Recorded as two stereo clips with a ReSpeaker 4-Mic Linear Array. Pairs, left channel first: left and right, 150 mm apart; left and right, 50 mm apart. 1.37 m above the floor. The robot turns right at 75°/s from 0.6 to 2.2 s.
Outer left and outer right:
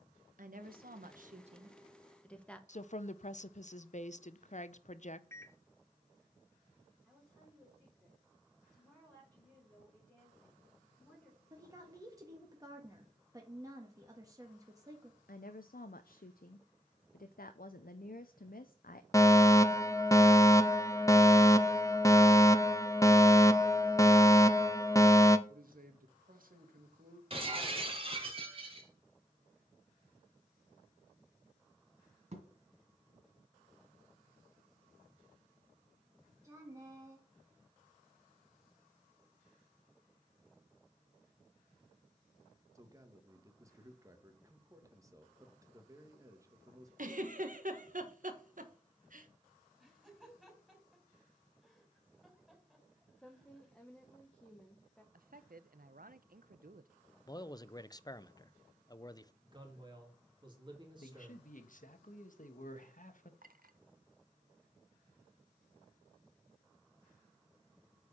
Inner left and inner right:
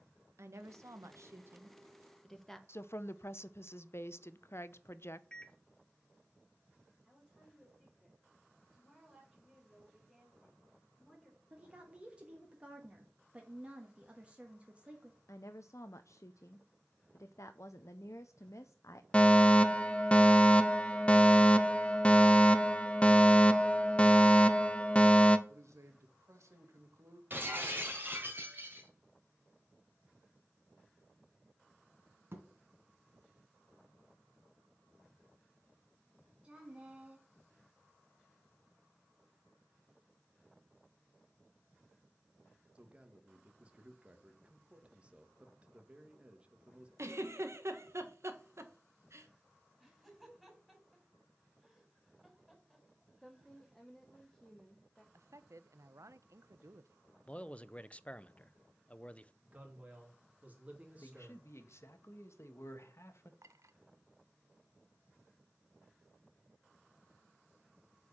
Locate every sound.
0.4 s a woman speaking: 110° right, 1.4 m; by 2.6 s 10° left, 1.4 m
2.7 s a woman speaking: 55° left (ahead or behind), 0.6 m
5.3 s a microwave: 20° left (ahead or behind), 0.6 m
7.0 s a woman speaking: 5° left (ahead or behind), 3.5 m
11.5 s a woman speaking: 25° right (ahead or behind), 1.5 m
15.3 s a woman speaking: 75° left (ahead or behind), 0.6 m
19.1 s a fire alarm: 20° left (ahead or behind), 0.8 m
25.5 s a man speaking: 70° right (ahead or behind), 1.8 m
27.3 s breaking glass: 40° right (ahead or behind), 3 m
32.3 s a thud: 50° right (ahead or behind), 2.5 m
36.4 s a woman speaking: 20° right (ahead or behind), 2 m
42.8 s a man speaking: 20° right (ahead or behind), 1.6 m
47.0 s a giggle: 65° right (ahead or behind), 1.2 m
49.8 s laughter: centre (ahead or behind), 5 m
53.2 s a woman speaking: 5° left (ahead or behind), 1.1 m
55.1 s a man speaking: 75° right (ahead or behind), 0.6 m
57.3 s a man speaking: 25° left (ahead or behind), 0.5 m
59.4 s a man speaking: 30° right (ahead or behind), 3 m
61.0 s a man speaking: 60° left (ahead or behind), 1.4 m
63.4 s a clink: 75° right (ahead or behind), 0.7 m